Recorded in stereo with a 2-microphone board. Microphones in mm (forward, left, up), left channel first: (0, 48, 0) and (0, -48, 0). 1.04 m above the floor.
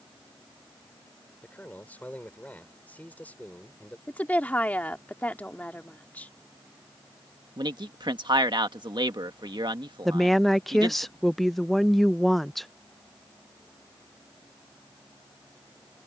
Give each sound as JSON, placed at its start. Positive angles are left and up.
{"t": 1.4, "sound": "a man speaking", "side_deg": 15}
{"t": 4.1, "sound": "a woman speaking", "side_deg": 15}
{"t": 7.6, "sound": "a man speaking", "side_deg": -55}
{"t": 10.1, "sound": "a woman speaking", "side_deg": 0}